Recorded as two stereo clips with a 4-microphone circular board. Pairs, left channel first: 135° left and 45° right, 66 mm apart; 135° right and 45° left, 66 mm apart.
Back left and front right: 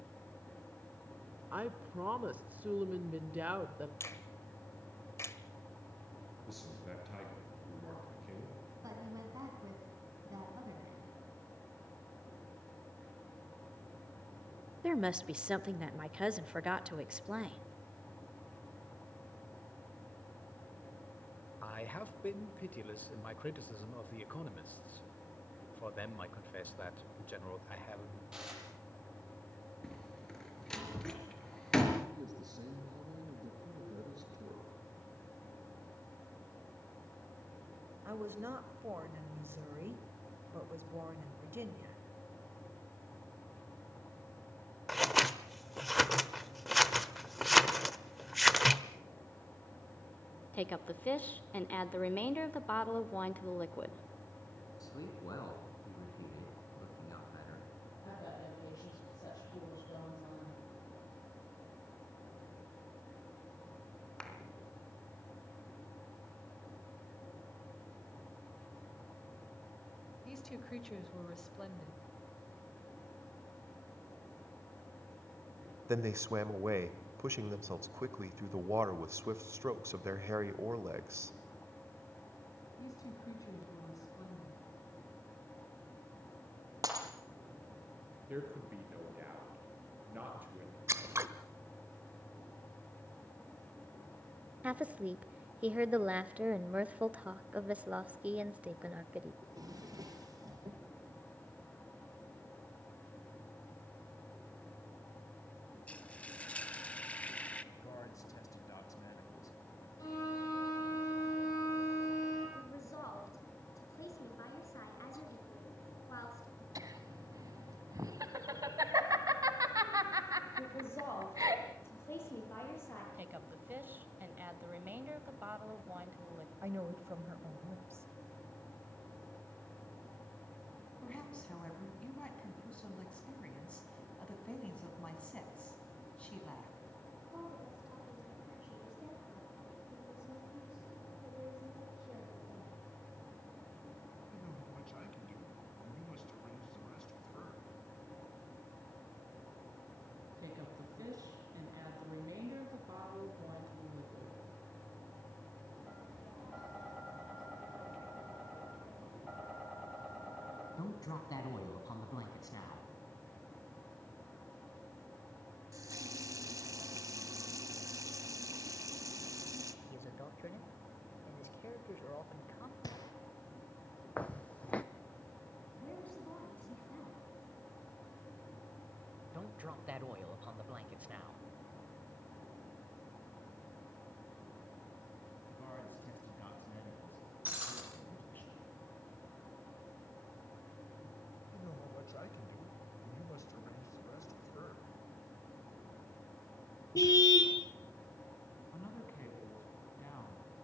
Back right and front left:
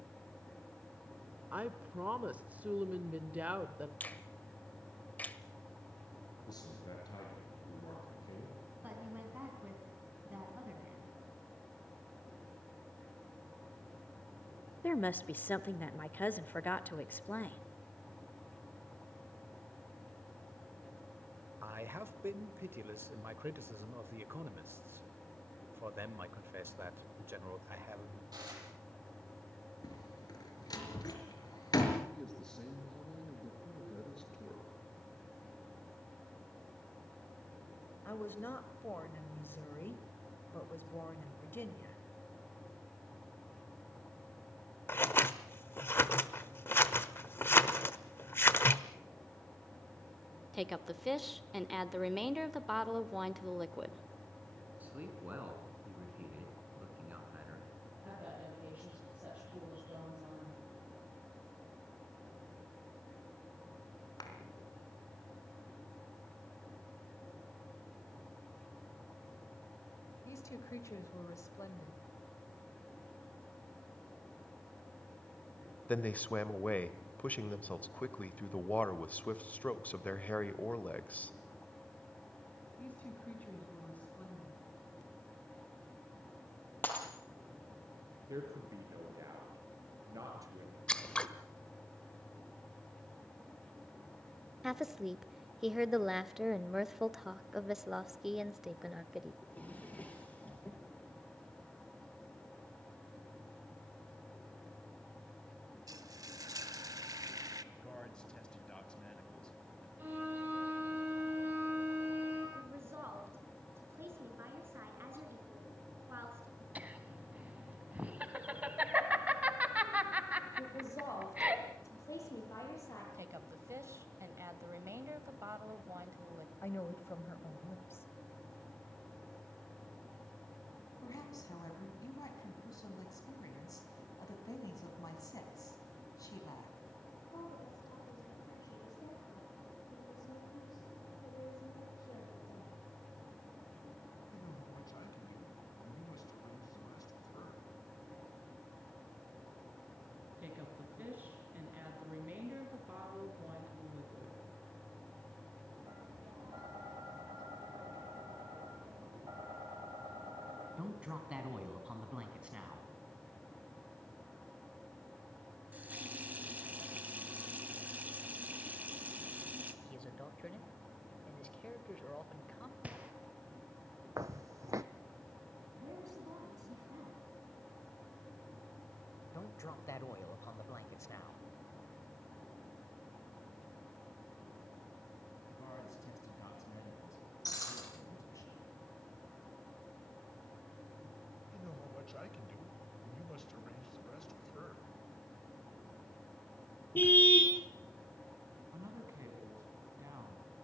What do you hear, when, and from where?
1.5 s a woman speaking: straight ahead, 0.9 m
4.0 s a finger snap: 165° left, 1.3 m
6.5 s a man speaking: 135° right, 6 m
8.8 s a woman speaking: 15° right, 4 m
14.8 s a woman speaking: 105° right, 0.9 m
21.6 s a man speaking: 80° left, 1.1 m
28.3 s dishes clattering: 35° left, 7.5 m
29.8 s a door slam: 145° right, 4 m
32.1 s a man speaking: 55° right, 5 m
38.0 s a woman speaking: 85° right, 2 m
44.9 s scissors: 135° right, 1.0 m
50.5 s a woman speaking: 130° left, 0.9 m
54.8 s a man speaking: 110° left, 3.5 m
58.0 s a woman speaking: 105° left, 9.5 m
64.2 s a clap: 150° right, 3.5 m
70.2 s a woman speaking: 145° right, 2.0 m
75.9 s a man speaking: 75° right, 1.2 m
82.8 s a woman speaking: 160° left, 4.5 m
86.8 s breaking glass: 75° right, 5 m
88.3 s a man speaking: 15° left, 6 m
90.9 s scissors: 65° right, 1.3 m
94.6 s a woman speaking: 30° right, 0.8 m
99.4 s a drawer: 70° right, 5 m
105.9 s frying: 65° left, 1.0 m
107.7 s a man speaking: 150° left, 3 m
110.0 s a violin: 105° left, 9.5 m
112.5 s a woman speaking: 95° left, 5.5 m
116.8 s laughter: 20° right, 3 m
120.6 s a woman speaking: 175° right, 8 m
123.1 s a woman speaking: 10° left, 1.7 m
126.6 s a woman speaking: 90° right, 1.8 m
131.0 s a woman speaking: 155° right, 4 m
137.3 s a woman speaking: 115° right, 8.5 m
144.3 s a man speaking: 145° right, 4 m
150.4 s a woman speaking: 20° right, 5 m
155.9 s tapping: 40° left, 9 m
160.8 s a man speaking: 115° left, 3 m
165.7 s a running tap: 20° right, 1.7 m
169.8 s a man speaking: 160° left, 1.8 m
172.8 s a gunshot: 115° left, 2.5 m
174.2 s footsteps: 70° left, 0.7 m
175.8 s a woman speaking: 65° left, 4.5 m
179.3 s a man speaking: 110° right, 1.5 m
185.5 s a man speaking: 165° right, 3 m
187.4 s breaking glass: 115° right, 10 m
191.5 s a man speaking: 140° left, 2 m
196.9 s a car horn: 165° left, 4 m
198.7 s a man speaking: 80° left, 3.5 m